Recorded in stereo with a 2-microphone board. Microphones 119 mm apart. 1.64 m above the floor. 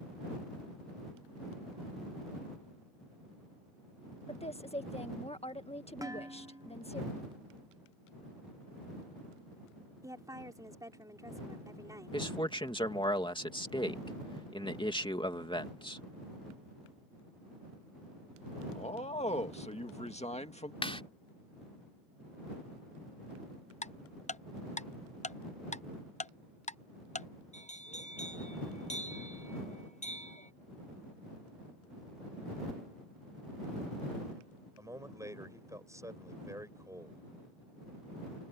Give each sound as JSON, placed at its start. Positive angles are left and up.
{"t": 4.3, "sound": "a woman speaking", "side_deg": 60}
{"t": 6.0, "sound": "dishes clattering", "side_deg": -30}
{"t": 10.0, "sound": "a woman speaking", "side_deg": -30}
{"t": 12.1, "sound": "a man speaking", "side_deg": 45}
{"t": 18.7, "sound": "a man speaking", "side_deg": 65}
{"t": 20.8, "sound": "a clap", "side_deg": 50}
{"t": 23.8, "sound": "ticking", "side_deg": 80}
{"t": 27.5, "sound": "a bell", "side_deg": 85}
{"t": 34.8, "sound": "a man speaking", "side_deg": -25}